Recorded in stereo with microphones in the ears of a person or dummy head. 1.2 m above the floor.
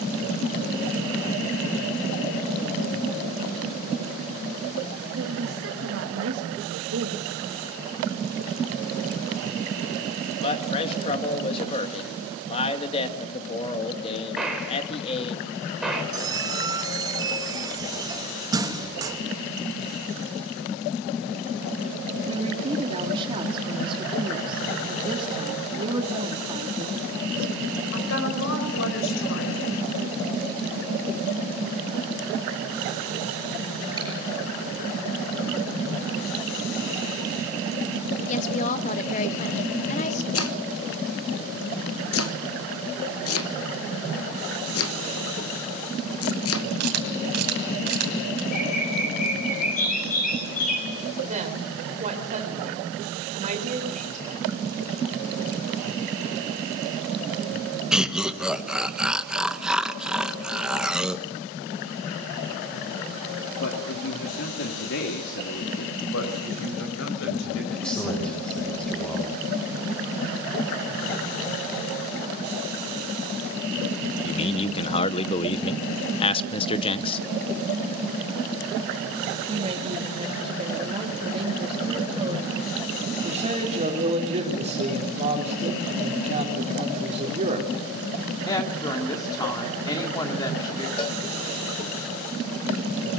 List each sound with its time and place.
5.2 s a woman speaking: 65° right (ahead or behind), 1.9 m
10.4 s a man speaking: 30° left (ahead or behind), 2.5 m
14.4 s a gunshot: centre (ahead or behind), 3 m
16.1 s a squeak: 15° right (ahead or behind), 1.0 m
22.3 s a woman speaking: 30° right (ahead or behind), 1.8 m
27.9 s a woman speaking: 60° left (ahead or behind), 5.5 m
34.0 s chewing: 15° right (ahead or behind), 6.5 m
38.3 s a woman speaking: 40° left (ahead or behind), 1.1 m
40.3 s chopping: 60° left (ahead or behind), 1.1 m
46.8 s a camera shutter: 50° right (ahead or behind), 3 m
48.5 s a bird: 40° left (ahead or behind), 7 m
51.2 s a woman speaking: 35° right (ahead or behind), 3.5 m
57.9 s laughter: 5° right (ahead or behind), 1.3 m
63.6 s a man speaking: 65° left (ahead or behind), 2.5 m
66.1 s a man speaking: 65° left (ahead or behind), 5 m
67.7 s a man speaking: 10° left (ahead or behind), 6 m
74.2 s a man speaking: 25° left (ahead or behind), 0.8 m
79.5 s a woman speaking: 35° right (ahead or behind), 1.6 m
83.2 s a man speaking: 30° right (ahead or behind), 3.5 m
88.5 s a woman speaking: 20° left (ahead or behind), 2 m
91.0 s a cowbell: 30° left (ahead or behind), 3.5 m